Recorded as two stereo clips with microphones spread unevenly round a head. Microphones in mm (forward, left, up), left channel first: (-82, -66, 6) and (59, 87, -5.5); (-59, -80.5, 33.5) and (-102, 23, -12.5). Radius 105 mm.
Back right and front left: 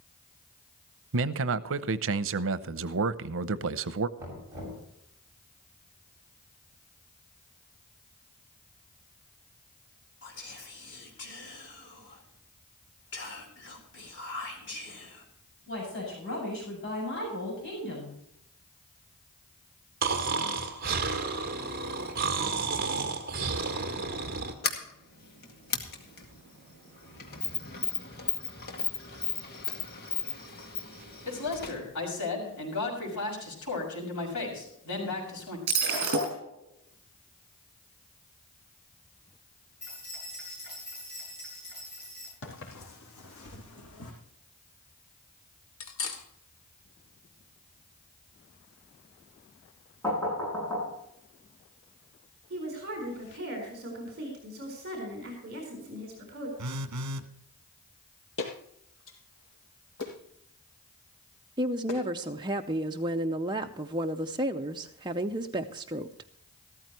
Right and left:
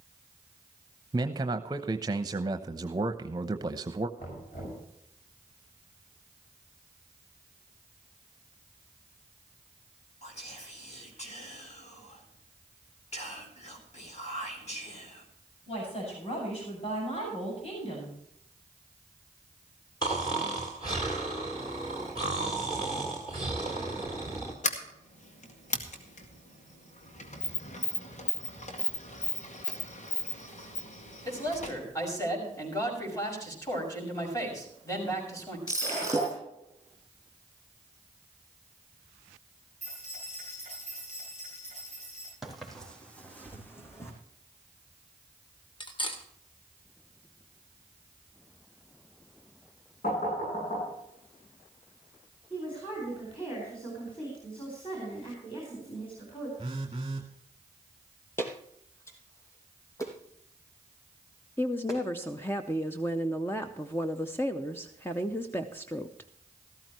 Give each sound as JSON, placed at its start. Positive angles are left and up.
{"t": 1.1, "sound": "a man speaking", "azimuth_deg": 60, "distance_m": 0.7}
{"t": 4.2, "sound": "knocking", "azimuth_deg": -30, "distance_m": 6.0}
{"t": 10.2, "sound": "whispering", "azimuth_deg": -90, "distance_m": 4.5}
{"t": 15.7, "sound": "a woman speaking", "azimuth_deg": -95, "distance_m": 7.0}
{"t": 20.0, "sound": "snoring", "azimuth_deg": -5, "distance_m": 1.6}
{"t": 24.6, "sound": "a sliding door", "azimuth_deg": -85, "distance_m": 2.0}
{"t": 31.2, "sound": "a man speaking", "azimuth_deg": -125, "distance_m": 6.0}
{"t": 35.7, "sound": "breaking glass", "azimuth_deg": 0, "distance_m": 6.0}
{"t": 39.8, "sound": "keys jangling", "azimuth_deg": -85, "distance_m": 8.5}
{"t": 42.4, "sound": "footsteps", "azimuth_deg": -150, "distance_m": 3.5}
{"t": 45.8, "sound": "cutlery clinking", "azimuth_deg": -105, "distance_m": 1.9}
{"t": 50.0, "sound": "knocking", "azimuth_deg": -55, "distance_m": 9.0}
{"t": 52.5, "sound": "a woman speaking", "azimuth_deg": 0, "distance_m": 4.5}
{"t": 56.6, "sound": "a phone buzzing", "azimuth_deg": 40, "distance_m": 1.0}
{"t": 58.4, "sound": "footsteps", "azimuth_deg": -125, "distance_m": 2.5}
{"t": 61.6, "sound": "a woman speaking", "azimuth_deg": 30, "distance_m": 0.5}